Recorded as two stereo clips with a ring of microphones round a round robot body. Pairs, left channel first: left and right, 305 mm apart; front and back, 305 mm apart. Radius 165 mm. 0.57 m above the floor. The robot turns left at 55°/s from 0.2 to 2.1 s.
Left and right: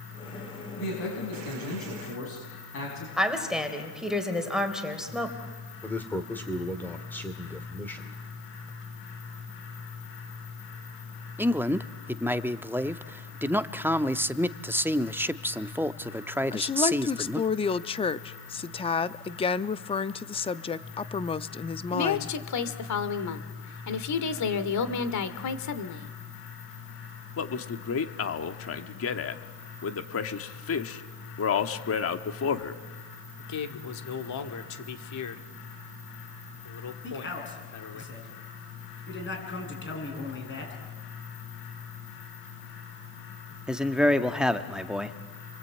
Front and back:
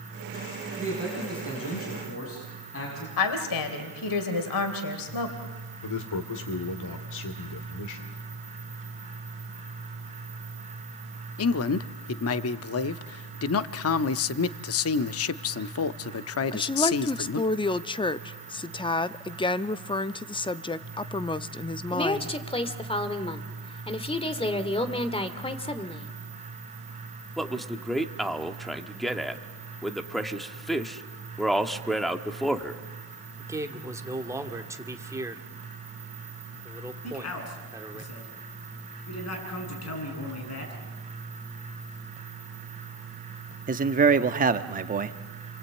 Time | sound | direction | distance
0.8 | a man speaking | 120° left | 6 m
3.2 | a woman speaking | straight ahead | 3.5 m
5.8 | a man speaking | 5° left | 2 m
11.4 | a man speaking | 10° right | 0.8 m
16.5 | a woman speaking | 50° left | 0.6 m
21.9 | a woman speaking | 70° left | 2 m
27.4 | a man speaking | 90° left | 1.4 m
33.4 | a man speaking | 100° left | 1.9 m
37.0 | a man speaking | 35° left | 7.5 m
43.7 | a man speaking | 175° right | 1.0 m